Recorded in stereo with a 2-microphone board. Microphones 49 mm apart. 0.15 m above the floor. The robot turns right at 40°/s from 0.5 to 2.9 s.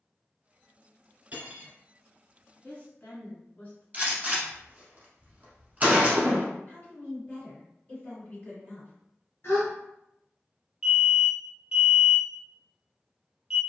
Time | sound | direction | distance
1.3 | cutlery clinking | 30° right (ahead or behind) | 1.1 m
2.6 | a woman speaking | 35° left (ahead or behind) | 1.2 m
3.9 | a gunshot | 30° right (ahead or behind) | 0.9 m
6.7 | a woman speaking | 35° left (ahead or behind) | 1.8 m
9.4 | a gasp | 55° left (ahead or behind) | 1.5 m
10.8 | an alarm | 25° right (ahead or behind) | 0.7 m